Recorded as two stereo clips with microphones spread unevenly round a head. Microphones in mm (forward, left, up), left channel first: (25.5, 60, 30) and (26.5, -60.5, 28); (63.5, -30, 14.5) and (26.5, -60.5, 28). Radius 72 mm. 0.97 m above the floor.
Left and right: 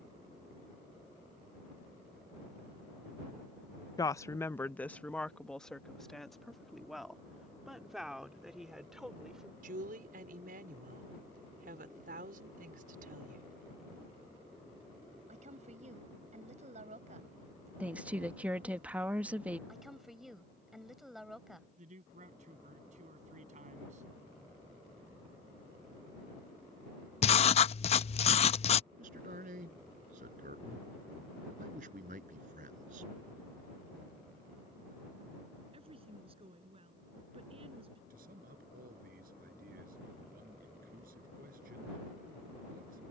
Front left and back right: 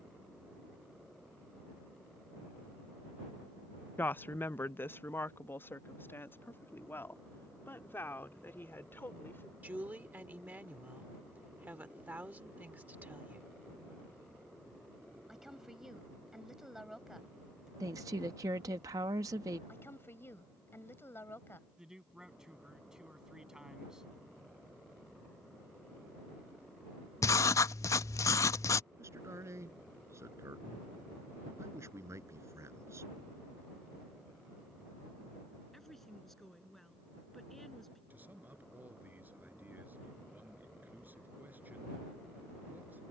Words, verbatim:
Goss remembered this remarkable circumstance perfectly well, but vowed that he had totally forgotten. Julie and Emmanuel have a thousand things to tell you. I come for you and little La Roca. Thanks to the curative powers of Ape. I come for you and little La Roca. The Duke wrote to her two or three times. Mister Darnay, said Curtin, I wish we might be friends. Everything was going well, but Anne was... To sum up all these ideas in one conclusive question, what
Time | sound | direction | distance
4.0 | a woman speaking | 35° left | ?
9.6 | a woman speaking | 90° right | ?
15.3 | a woman speaking | 60° right | ?
17.8 | a woman speaking | 170° right | ?
19.7 | a woman speaking | straight ahead | ?
21.8 | a man speaking | 65° right | ?
27.2 | writing | 50° left | ?
28.9 | a man speaking | 125° right | ?
35.7 | a woman speaking | 45° right | ?
38.1 | a man speaking | 90° right | ?